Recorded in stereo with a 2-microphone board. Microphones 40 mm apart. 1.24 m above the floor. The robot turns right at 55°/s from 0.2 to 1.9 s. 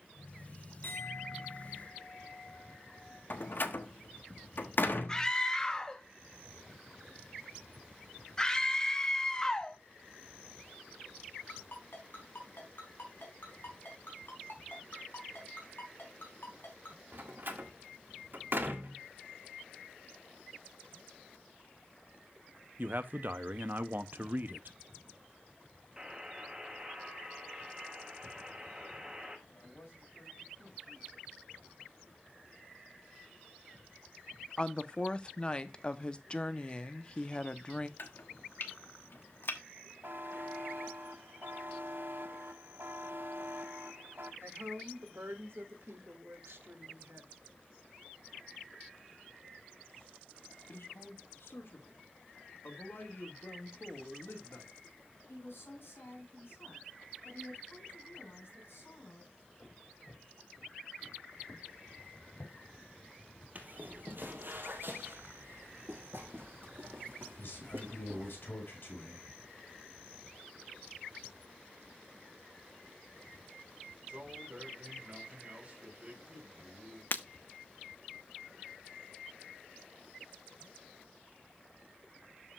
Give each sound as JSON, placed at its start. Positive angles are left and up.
{"t": 0.8, "sound": "a clink", "azimuth_deg": 60, "distance_m": 5.0}
{"t": 3.3, "sound": "a door slam", "side_deg": 60, "distance_m": 1.3}
{"t": 5.1, "sound": "a scream", "side_deg": 20, "distance_m": 0.6}
{"t": 11.5, "sound": "a ringtone", "side_deg": 60, "distance_m": 4.5}
{"t": 17.1, "sound": "a door slam", "side_deg": -65, "distance_m": 1.8}
{"t": 22.8, "sound": "a man speaking", "side_deg": -55, "distance_m": 0.6}
{"t": 26.0, "sound": "a buzzer", "side_deg": -20, "distance_m": 2.0}
{"t": 29.5, "sound": "a man speaking", "side_deg": 65, "distance_m": 6.5}
{"t": 34.6, "sound": "a woman speaking", "side_deg": 25, "distance_m": 0.7}
{"t": 38.0, "sound": "chopping", "side_deg": 65, "distance_m": 1.1}
{"t": 40.0, "sound": "a buzzer", "side_deg": -65, "distance_m": 0.7}
{"t": 44.4, "sound": "a woman speaking", "side_deg": -80, "distance_m": 2.0}
{"t": 50.7, "sound": "a man speaking", "side_deg": 85, "distance_m": 2.0}
{"t": 55.3, "sound": "a woman speaking", "side_deg": 70, "distance_m": 5.5}
{"t": 59.6, "sound": "footsteps", "side_deg": 50, "distance_m": 6.5}
{"t": 63.5, "sound": "footsteps", "side_deg": -45, "distance_m": 2.0}
{"t": 67.4, "sound": "a man speaking", "side_deg": 60, "distance_m": 5.5}
{"t": 74.1, "sound": "a man speaking", "side_deg": -40, "distance_m": 4.5}
{"t": 77.1, "sound": "breaking glass", "side_deg": 55, "distance_m": 0.8}